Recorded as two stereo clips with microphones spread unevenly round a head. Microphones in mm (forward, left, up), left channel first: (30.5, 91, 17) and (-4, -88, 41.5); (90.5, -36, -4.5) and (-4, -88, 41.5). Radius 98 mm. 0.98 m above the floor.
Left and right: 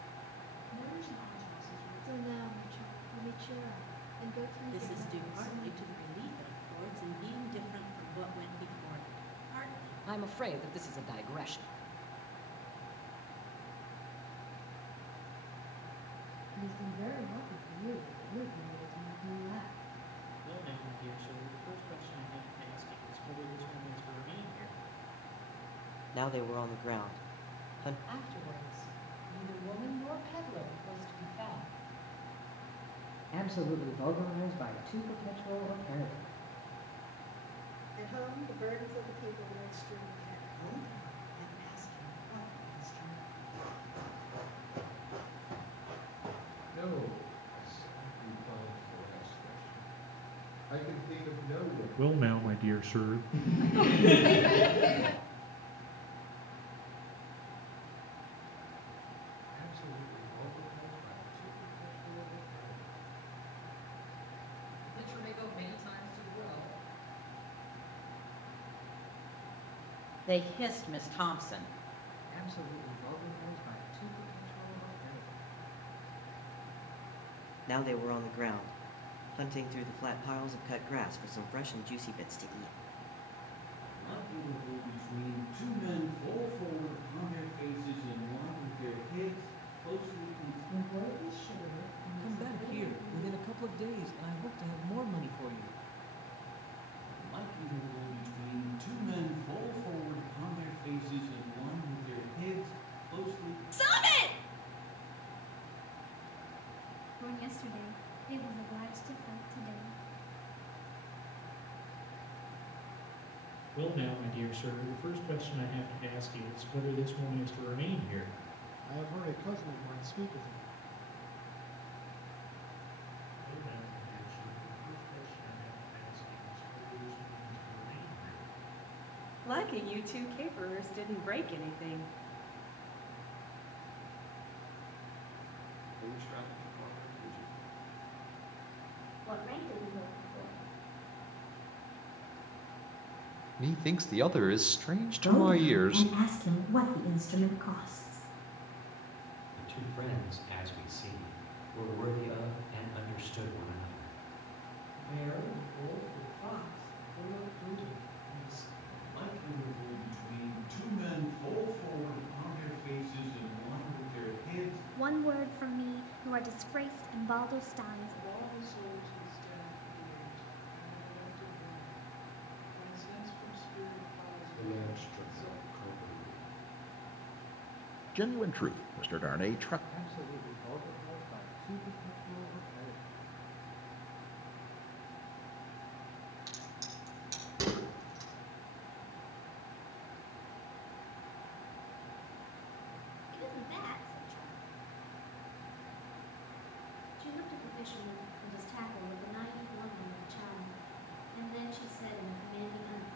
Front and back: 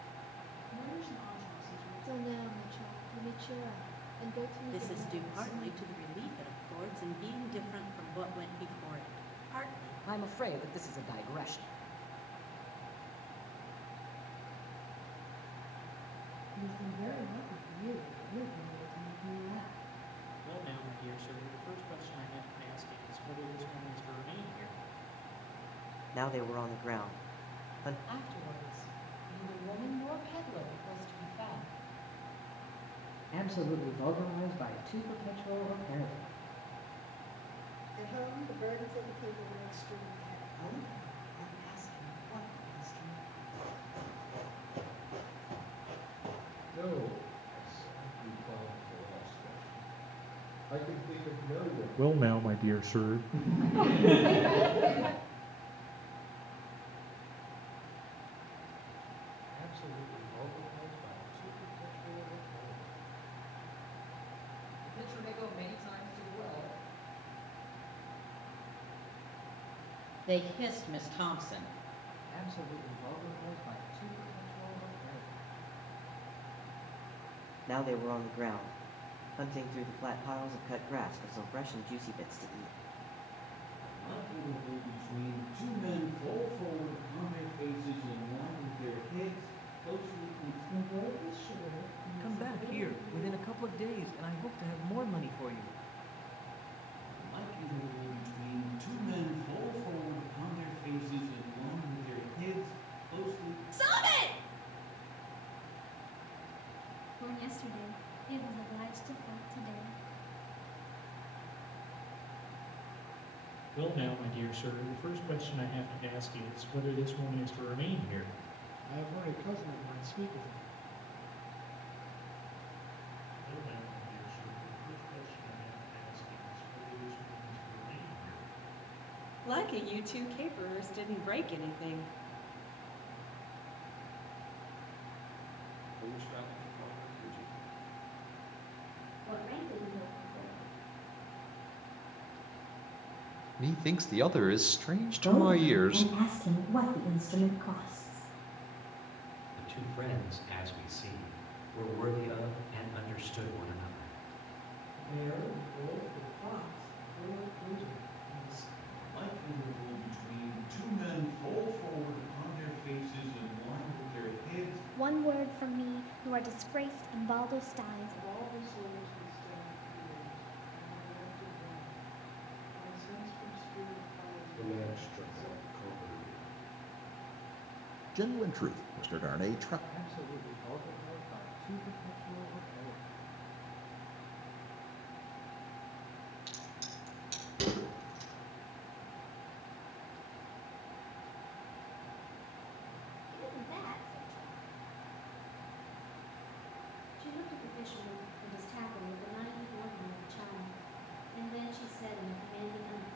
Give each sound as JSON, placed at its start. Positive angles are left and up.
{"t": 0.7, "sound": "a woman speaking", "azimuth_deg": 65, "distance_m": 8.0}
{"t": 2.0, "sound": "a woman speaking", "azimuth_deg": -110, "distance_m": 1.4}
{"t": 4.7, "sound": "a woman speaking", "azimuth_deg": -65, "distance_m": 2.0}
{"t": 10.1, "sound": "a man speaking", "azimuth_deg": -5, "distance_m": 1.1}
{"t": 16.6, "sound": "a woman speaking", "azimuth_deg": -175, "distance_m": 6.0}
{"t": 20.4, "sound": "a man speaking", "azimuth_deg": -20, "distance_m": 4.0}
{"t": 26.1, "sound": "a man speaking", "azimuth_deg": 40, "distance_m": 0.7}
{"t": 28.1, "sound": "a woman speaking", "azimuth_deg": -5, "distance_m": 4.0}
{"t": 33.3, "sound": "a man speaking", "azimuth_deg": 20, "distance_m": 1.4}
{"t": 38.0, "sound": "a woman speaking", "azimuth_deg": -155, "distance_m": 4.5}
{"t": 40.5, "sound": "a woman speaking", "azimuth_deg": 55, "distance_m": 3.5}
{"t": 43.5, "sound": "running footsteps", "azimuth_deg": -160, "distance_m": 3.0}
{"t": 46.7, "sound": "a man speaking", "azimuth_deg": 110, "distance_m": 2.5}
{"t": 52.0, "sound": "a man speaking", "azimuth_deg": -85, "distance_m": 0.6}
{"t": 53.3, "sound": "laughter", "azimuth_deg": 120, "distance_m": 0.7}
{"t": 59.5, "sound": "a man speaking", "azimuth_deg": -120, "distance_m": 3.0}
{"t": 64.8, "sound": "a man speaking", "azimuth_deg": 105, "distance_m": 5.5}
{"t": 70.3, "sound": "a woman speaking", "azimuth_deg": 155, "distance_m": 1.6}
{"t": 72.3, "sound": "a man speaking", "azimuth_deg": 60, "distance_m": 2.0}
{"t": 77.7, "sound": "a man speaking", "azimuth_deg": 120, "distance_m": 1.1}
{"t": 83.7, "sound": "a man speaking", "azimuth_deg": 105, "distance_m": 7.0}
{"t": 90.7, "sound": "a woman speaking", "azimuth_deg": 130, "distance_m": 8.5}
{"t": 92.2, "sound": "a man speaking", "azimuth_deg": -35, "distance_m": 1.6}
{"t": 97.0, "sound": "a man speaking", "azimuth_deg": -165, "distance_m": 4.5}
{"t": 103.7, "sound": "a shout", "azimuth_deg": 140, "distance_m": 1.6}
{"t": 107.2, "sound": "a woman speaking", "azimuth_deg": 0, "distance_m": 3.0}
{"t": 113.8, "sound": "a man speaking", "azimuth_deg": 30, "distance_m": 4.0}
{"t": 118.9, "sound": "a man speaking", "azimuth_deg": -170, "distance_m": 1.5}
{"t": 123.4, "sound": "a man speaking", "azimuth_deg": 55, "distance_m": 9.0}
{"t": 129.4, "sound": "a woman speaking", "azimuth_deg": 0, "distance_m": 1.8}
{"t": 136.0, "sound": "a man speaking", "azimuth_deg": -135, "distance_m": 2.5}
{"t": 139.2, "sound": "a woman speaking", "azimuth_deg": 155, "distance_m": 6.0}
{"t": 143.6, "sound": "a man speaking", "azimuth_deg": -5, "distance_m": 0.8}
{"t": 145.2, "sound": "a woman speaking", "azimuth_deg": 95, "distance_m": 1.6}
{"t": 149.6, "sound": "a man speaking", "azimuth_deg": 20, "distance_m": 5.5}
{"t": 155.0, "sound": "a woman speaking", "azimuth_deg": 140, "distance_m": 9.0}
{"t": 158.8, "sound": "a man speaking", "azimuth_deg": 55, "distance_m": 8.5}
{"t": 165.0, "sound": "a woman speaking", "azimuth_deg": -130, "distance_m": 1.1}
{"t": 168.1, "sound": "a woman speaking", "azimuth_deg": 80, "distance_m": 3.5}
{"t": 174.6, "sound": "a man speaking", "azimuth_deg": 100, "distance_m": 4.0}
{"t": 178.2, "sound": "a man speaking", "azimuth_deg": 135, "distance_m": 0.5}
{"t": 179.9, "sound": "a man speaking", "azimuth_deg": 25, "distance_m": 1.5}
{"t": 186.5, "sound": "a crack", "azimuth_deg": -170, "distance_m": 3.0}
{"t": 193.3, "sound": "a woman speaking", "azimuth_deg": 95, "distance_m": 1.7}
{"t": 197.2, "sound": "a woman speaking", "azimuth_deg": 70, "distance_m": 2.0}